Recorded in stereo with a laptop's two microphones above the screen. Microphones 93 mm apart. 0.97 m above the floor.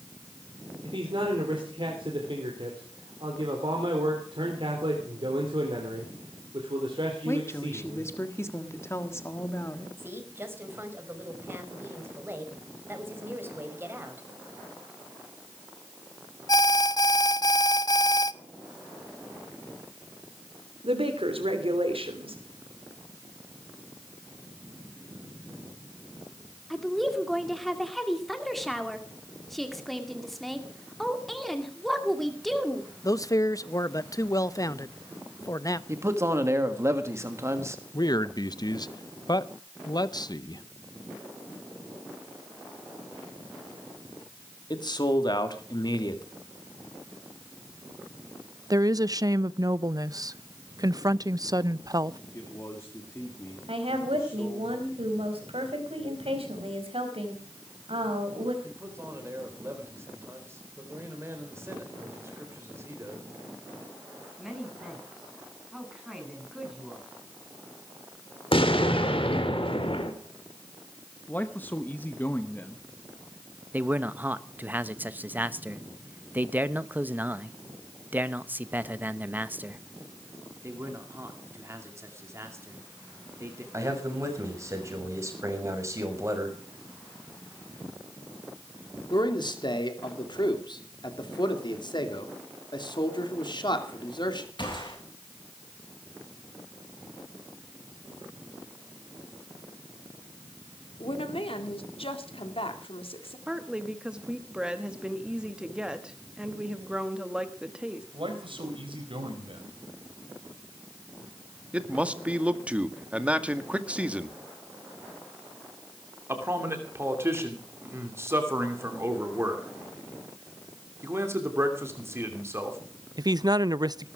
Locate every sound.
0.8 s a man speaking: 60° right (ahead or behind), 3.5 m
7.2 s a woman speaking: 30° left (ahead or behind), 1.5 m
10.0 s a woman speaking: 25° right (ahead or behind), 5 m
16.5 s an alarm: 45° left (ahead or behind), 0.6 m
20.8 s a woman speaking: 70° right (ahead or behind), 3 m
26.7 s a woman speaking: centre (ahead or behind), 2.0 m
33.0 s a man speaking: 35° left (ahead or behind), 1.0 m
35.9 s a man speaking: 30° right (ahead or behind), 1.7 m
37.9 s a man speaking: 45° left (ahead or behind), 0.7 m
44.7 s a man speaking: 50° left (ahead or behind), 1.8 m
48.7 s a woman speaking: 40° right (ahead or behind), 0.6 m
52.3 s a man speaking: 25° left (ahead or behind), 2.5 m
53.7 s a woman speaking: 75° right (ahead or behind), 4.5 m
58.6 s a man speaking: 25° right (ahead or behind), 4 m
64.4 s a man speaking: 5° right (ahead or behind), 8 m
68.5 s an explosion: 65° left (ahead or behind), 2 m
71.3 s a man speaking: 20° left (ahead or behind), 0.9 m
73.7 s a man speaking: 20° right (ahead or behind), 1.2 m
80.6 s a man speaking: 25° right (ahead or behind), 2.5 m
83.7 s a man speaking: 30° right (ahead or behind), 6.5 m
89.1 s a man speaking: 50° left (ahead or behind), 2.5 m
94.6 s a gunshot: 50° left (ahead or behind), 8.5 m
101.0 s a woman speaking: 75° left (ahead or behind), 3 m
103.5 s a woman speaking: 10° right (ahead or behind), 1.4 m
108.1 s a man speaking: 60° right (ahead or behind), 4 m
111.7 s a man speaking: 15° right (ahead or behind), 1.9 m
116.3 s a man speaking: 25° right (ahead or behind), 3 m
123.2 s a man speaking: 45° right (ahead or behind), 0.5 m